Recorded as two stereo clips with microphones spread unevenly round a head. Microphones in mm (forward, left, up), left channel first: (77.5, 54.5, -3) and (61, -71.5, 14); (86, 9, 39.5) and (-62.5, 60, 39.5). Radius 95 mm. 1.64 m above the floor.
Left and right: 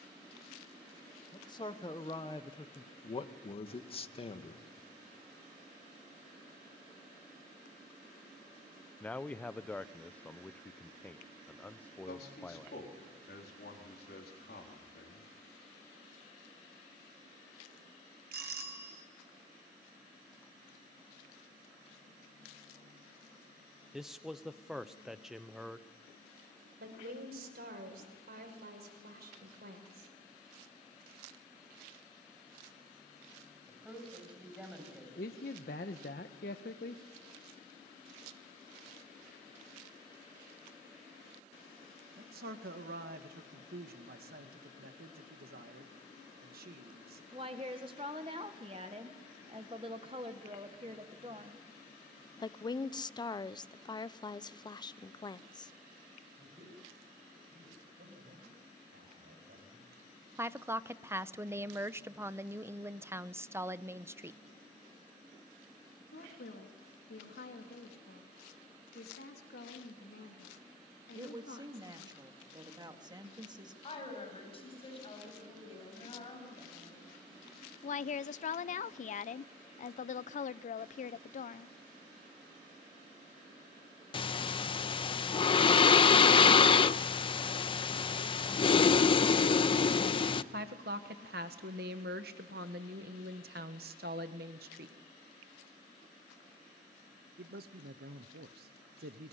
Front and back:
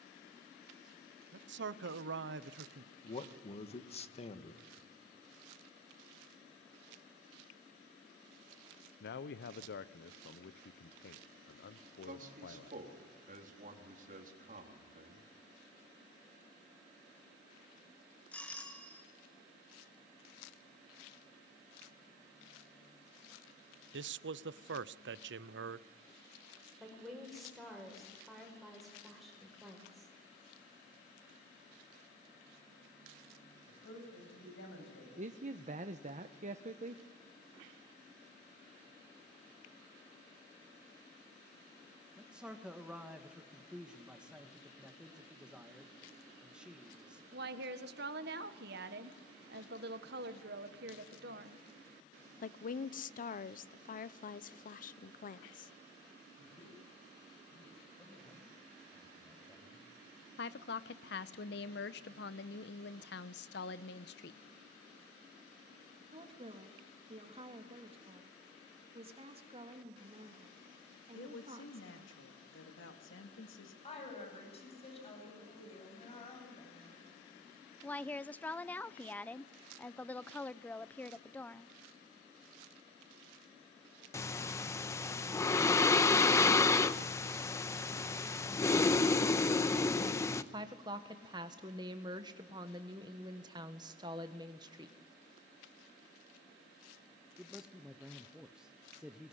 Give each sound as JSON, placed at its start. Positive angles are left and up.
{"t": 1.3, "sound": "a man speaking", "azimuth_deg": 155, "distance_m": 1.0}
{"t": 3.0, "sound": "a man speaking", "azimuth_deg": 35, "distance_m": 1.6}
{"t": 9.0, "sound": "a man speaking", "azimuth_deg": 0, "distance_m": 0.8}
{"t": 12.1, "sound": "a man speaking", "azimuth_deg": 125, "distance_m": 4.0}
{"t": 18.3, "sound": "a doorbell", "azimuth_deg": -100, "distance_m": 2.5}
{"t": 23.9, "sound": "a man speaking", "azimuth_deg": 175, "distance_m": 0.7}
{"t": 26.8, "sound": "a woman speaking", "azimuth_deg": -110, "distance_m": 5.5}
{"t": 33.7, "sound": "a man speaking", "azimuth_deg": -15, "distance_m": 8.5}
{"t": 35.2, "sound": "a man speaking", "azimuth_deg": 120, "distance_m": 1.0}
{"t": 42.2, "sound": "a man speaking", "azimuth_deg": -115, "distance_m": 1.8}
{"t": 47.3, "sound": "a woman speaking", "azimuth_deg": -165, "distance_m": 1.5}
{"t": 52.4, "sound": "a woman speaking", "azimuth_deg": 20, "distance_m": 0.8}
{"t": 56.4, "sound": "a man speaking", "azimuth_deg": -35, "distance_m": 9.5}
{"t": 58.0, "sound": "a man speaking", "azimuth_deg": -100, "distance_m": 8.5}
{"t": 60.4, "sound": "a woman speaking", "azimuth_deg": -35, "distance_m": 0.8}
{"t": 66.1, "sound": "a woman speaking", "azimuth_deg": 105, "distance_m": 3.0}
{"t": 71.2, "sound": "a woman speaking", "azimuth_deg": -40, "distance_m": 2.0}
{"t": 73.8, "sound": "a woman speaking", "azimuth_deg": 35, "distance_m": 9.0}
{"t": 77.8, "sound": "a woman speaking", "azimuth_deg": 60, "distance_m": 0.6}
{"t": 84.1, "sound": "breathing", "azimuth_deg": 45, "distance_m": 0.8}
{"t": 90.5, "sound": "a woman speaking", "azimuth_deg": -130, "distance_m": 1.3}
{"t": 97.4, "sound": "a man speaking", "azimuth_deg": -110, "distance_m": 0.7}